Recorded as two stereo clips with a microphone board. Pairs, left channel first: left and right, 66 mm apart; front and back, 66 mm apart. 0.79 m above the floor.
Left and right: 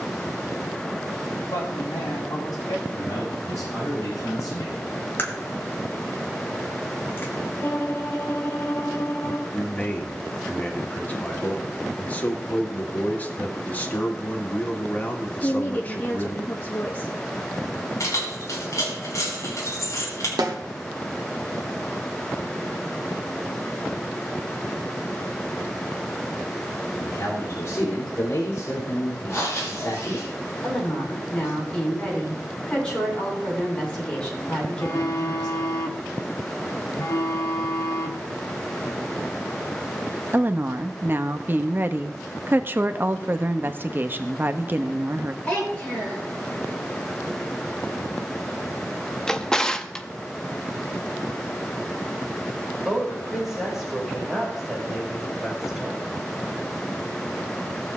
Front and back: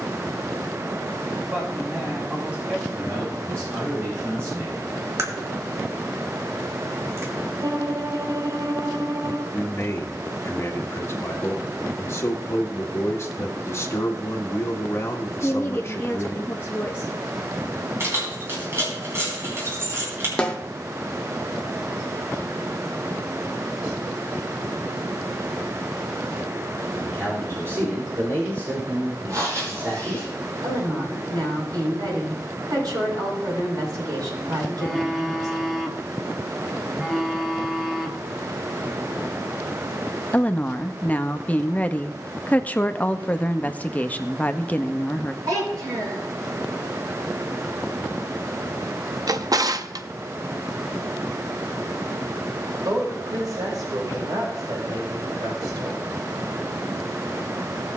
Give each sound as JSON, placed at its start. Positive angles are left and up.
{"t": 1.5, "sound": "a man speaking", "azimuth_deg": 110, "distance_m": 3.0}
{"t": 2.9, "sound": "a man speaking", "azimuth_deg": 130, "distance_m": 6.5}
{"t": 5.2, "sound": "a crack", "azimuth_deg": 145, "distance_m": 2.0}
{"t": 7.6, "sound": "a violin", "azimuth_deg": 150, "distance_m": 3.5}
{"t": 9.5, "sound": "a man speaking", "azimuth_deg": 30, "distance_m": 1.8}
{"t": 15.4, "sound": "a woman speaking", "azimuth_deg": 40, "distance_m": 1.0}
{"t": 18.0, "sound": "keys jangling", "azimuth_deg": 130, "distance_m": 4.0}
{"t": 20.4, "sound": "a snare drum", "azimuth_deg": -75, "distance_m": 1.4}
{"t": 26.9, "sound": "a man speaking", "azimuth_deg": 135, "distance_m": 3.5}
{"t": 29.3, "sound": "breathing", "azimuth_deg": 140, "distance_m": 6.0}
{"t": 30.6, "sound": "a woman speaking", "azimuth_deg": 165, "distance_m": 6.5}
{"t": 34.8, "sound": "a phone buzzing", "azimuth_deg": 100, "distance_m": 1.4}
{"t": 40.3, "sound": "a woman speaking", "azimuth_deg": -50, "distance_m": 0.8}
{"t": 45.5, "sound": "a child speaking", "azimuth_deg": 160, "distance_m": 6.0}
{"t": 49.3, "sound": "a drawer", "azimuth_deg": 170, "distance_m": 0.6}
{"t": 52.9, "sound": "a woman speaking", "azimuth_deg": -175, "distance_m": 4.0}